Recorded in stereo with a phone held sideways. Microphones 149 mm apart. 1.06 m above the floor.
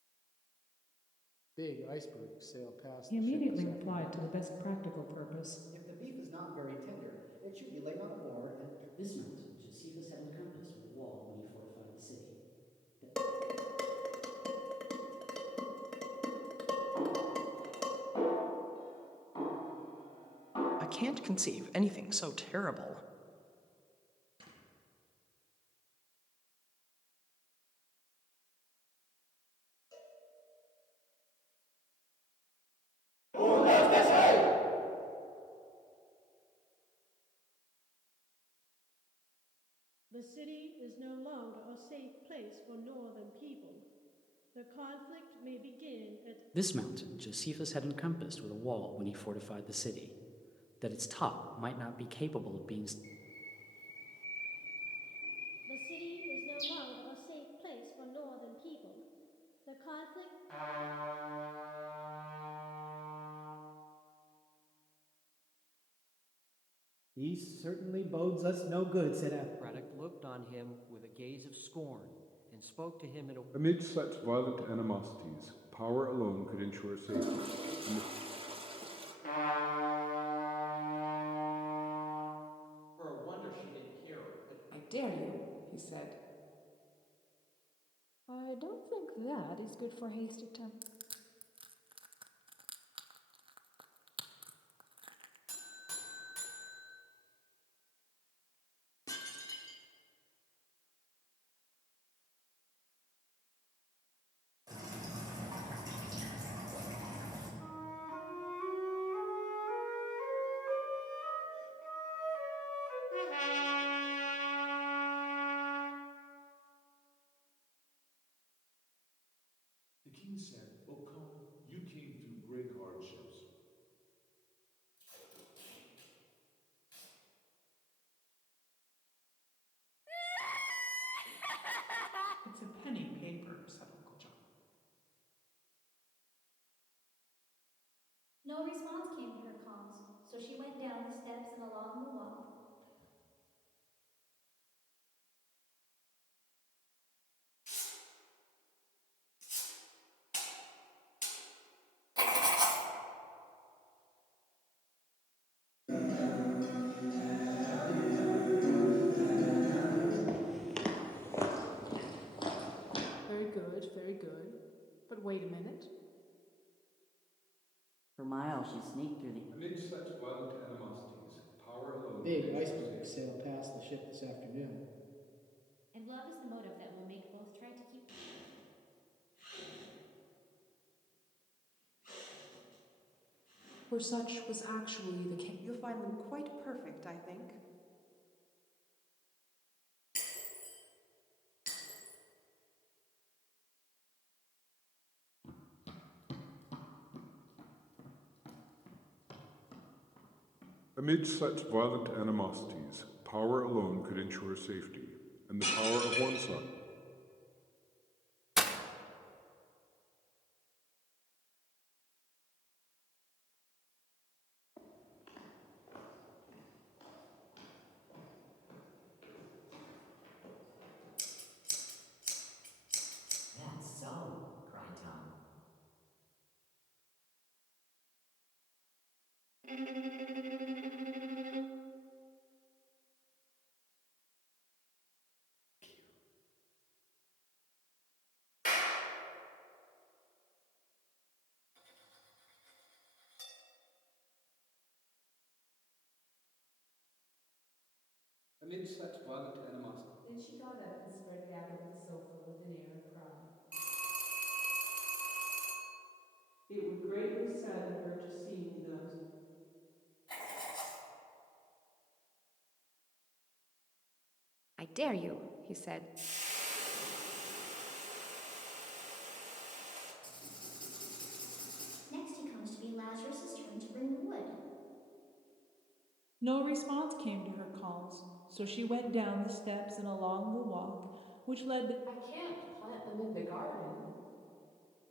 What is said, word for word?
Big icebergs sail past He the ship immediately this replied to the afternoon. best practical purpose. If the beef is not very tender, it should be laid on a board and This mountain should see the seven compass with a wall when you fortify the city. The- I can't conceive anything so terrible. The city is no longer a safe place for northern people. The conflict may begin at This mountain Josephus had encompassed with a wall when he fortified the city, that its top might not be capable of being... st- The city is no longer a safe place for northern people. The conflict He certainly bodes us no good, said Ath. Braddock looked on him with a gaze of scorn and spoke to him in a Amidst such violent animosities, power alone could ensure safety. And the For a wonder she didn't hear her, but I dare you, he said. I don't think that is good for hasty temper. The king said, "O come, you came through great hardships. It's a penny paper, said Uncle John. No response came to her calls, so she went down the steps and along the walk. Very good, very good. But wait a minute. For miles she sneaked through the... Amidst such violent animosities, power alone Big could ensure icebergs safety. sail past the ship this afternoon. And love is the motive that will make both try to keep. For such was actually the case. You'll find them quite perfect, I think. Amidst such violent animosities, power alone could ensure safety, and the power of one son. That's so, cried Tom. Amidst such violent animosity. Then she got up and spread it out over the sofa with an air of pride. It would greatly sadden her to see me thus. I dare you, he said. Next he comes to be Lazarus' turn to bring the wood. No response came to her calls, so she went down the steps and along the walk, which led... I can't plant them in the garden.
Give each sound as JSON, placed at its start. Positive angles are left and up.
{"t": 1.6, "sound": "a man speaking", "side_deg": 25, "distance_m": 0.8}
{"t": 3.1, "sound": "a woman speaking", "side_deg": 65, "distance_m": 0.9}
{"t": 5.7, "sound": "a man speaking", "side_deg": -55, "distance_m": 2.5}
{"t": 9.0, "sound": "a man speaking", "side_deg": 60, "distance_m": 1.9}
{"t": 13.2, "sound": "dishes clattering", "side_deg": 5, "distance_m": 1.3}
{"t": 16.9, "sound": "a snare drum", "side_deg": 40, "distance_m": 6.0}
{"t": 20.8, "sound": "a woman speaking", "side_deg": -5, "distance_m": 0.6}
{"t": 24.4, "sound": "snoring", "side_deg": -35, "distance_m": 4.0}
{"t": 29.9, "sound": "a cowbell", "side_deg": 25, "distance_m": 4.0}
{"t": 33.3, "sound": "a shout", "side_deg": 65, "distance_m": 1.7}
{"t": 40.1, "sound": "a woman speaking", "side_deg": -70, "distance_m": 0.7}
{"t": 46.5, "sound": "a man speaking", "side_deg": 5, "distance_m": 0.8}
{"t": 53.0, "sound": "a bird", "side_deg": 20, "distance_m": 3.0}
{"t": 55.7, "sound": "a woman speaking", "side_deg": 35, "distance_m": 0.8}
{"t": 60.5, "sound": "a trumpet", "side_deg": 5, "distance_m": 4.5}
{"t": 67.2, "sound": "a man speaking", "side_deg": -20, "distance_m": 0.7}
{"t": 69.6, "sound": "a man speaking", "side_deg": -10, "distance_m": 0.6}
{"t": 73.5, "sound": "a man speaking", "side_deg": -20, "distance_m": 0.5}
{"t": 77.1, "sound": "a toilet flushing", "side_deg": -40, "distance_m": 1.3}
{"t": 79.2, "sound": "a trumpet", "side_deg": 80, "distance_m": 1.8}
{"t": 83.0, "sound": "a woman speaking", "side_deg": 30, "distance_m": 4.0}
{"t": 84.7, "sound": "a woman speaking", "side_deg": 40, "distance_m": 1.8}
{"t": 88.3, "sound": "a woman speaking", "side_deg": 35, "distance_m": 0.7}
{"t": 90.8, "sound": "crushing", "side_deg": -40, "distance_m": 0.6}
{"t": 95.5, "sound": "a buzzer", "side_deg": 0, "distance_m": 5.0}
{"t": 99.1, "sound": "dishes clattering", "side_deg": 25, "distance_m": 1.5}
{"t": 104.7, "sound": "dripping", "side_deg": -25, "distance_m": 3.5}
{"t": 107.6, "sound": "a flute", "side_deg": 10, "distance_m": 2.5}
{"t": 113.1, "sound": "a trumpet", "side_deg": 60, "distance_m": 1.2}
{"t": 120.0, "sound": "a man speaking", "side_deg": 55, "distance_m": 2.0}
{"t": 125.0, "sound": "tape being pulled", "side_deg": 35, "distance_m": 4.0}
{"t": 130.1, "sound": "crying", "side_deg": 10, "distance_m": 0.6}
{"t": 132.4, "sound": "a woman speaking", "side_deg": 40, "distance_m": 2.0}
{"t": 138.4, "sound": "a woman speaking", "side_deg": -35, "distance_m": 3.5}
{"t": 142.8, "sound": "whispering", "side_deg": 35, "distance_m": 0.9}
{"t": 147.7, "sound": "tearing paper", "side_deg": 65, "distance_m": 5.0}
{"t": 152.2, "sound": "writing", "side_deg": -30, "distance_m": 1.5}
{"t": 155.9, "sound": "a guitar", "side_deg": 85, "distance_m": 6.0}
{"t": 160.3, "sound": "footsteps", "side_deg": -10, "distance_m": 1.5}
{"t": 163.3, "sound": "a woman speaking", "side_deg": 30, "distance_m": 1.1}
{"t": 168.2, "sound": "a man speaking", "side_deg": 0, "distance_m": 0.8}
{"t": 169.5, "sound": "a man speaking", "side_deg": 45, "distance_m": 4.0}
{"t": 172.2, "sound": "a man speaking", "side_deg": -70, "distance_m": 1.6}
{"t": 175.9, "sound": "a woman speaking", "side_deg": -65, "distance_m": 1.4}
{"t": 178.1, "sound": "a squeak", "side_deg": 80, "distance_m": 5.5}
{"t": 183.9, "sound": "a woman speaking", "side_deg": 35, "distance_m": 1.4}
{"t": 185.6, "sound": "a woman speaking", "side_deg": 0, "distance_m": 1.6}
{"t": 190.2, "sound": "breaking glass", "side_deg": 75, "distance_m": 3.0}
{"t": 195.4, "sound": "running footsteps", "side_deg": 50, "distance_m": 1.6}
{"t": 201.0, "sound": "a man speaking", "side_deg": -20, "distance_m": 0.7}
{"t": 205.6, "sound": "dishes clattering", "side_deg": 50, "distance_m": 2.0}
{"t": 208.6, "sound": "breaking glass", "side_deg": -5, "distance_m": 1.0}
{"t": 214.8, "sound": "footsteps", "side_deg": 40, "distance_m": 4.0}
{"t": 221.2, "sound": "scissors", "side_deg": -80, "distance_m": 3.0}
{"t": 223.5, "sound": "a man speaking", "side_deg": -50, "distance_m": 5.0}
{"t": 229.6, "sound": "a violin", "side_deg": -70, "distance_m": 0.7}
{"t": 235.8, "sound": "whispering", "side_deg": 60, "distance_m": 1.3}
{"t": 238.7, "sound": "a clap", "side_deg": 80, "distance_m": 3.5}
{"t": 241.8, "sound": "cutlery clinking", "side_deg": -15, "distance_m": 6.0}
{"t": 248.6, "sound": "a man speaking", "side_deg": -40, "distance_m": 2.5}
{"t": 250.2, "sound": "a woman speaking", "side_deg": 35, "distance_m": 3.0}
{"t": 253.7, "sound": "a phone ringing", "side_deg": -70, "distance_m": 2.0}
{"t": 256.7, "sound": "a woman speaking", "side_deg": 80, "distance_m": 3.5}
{"t": 260.3, "sound": "writing", "side_deg": 30, "distance_m": 3.0}
{"t": 264.8, "sound": "a woman speaking", "side_deg": -5, "distance_m": 0.6}
{"t": 266.2, "sound": "frying", "side_deg": -60, "distance_m": 2.0}
{"t": 270.2, "sound": "writing", "side_deg": 35, "distance_m": 3.5}
{"t": 272.1, "sound": "a woman speaking", "side_deg": 70, "distance_m": 5.0}
{"t": 276.4, "sound": "a woman speaking", "side_deg": -45, "distance_m": 1.2}
{"t": 282.1, "sound": "a woman speaking", "side_deg": 25, "distance_m": 5.0}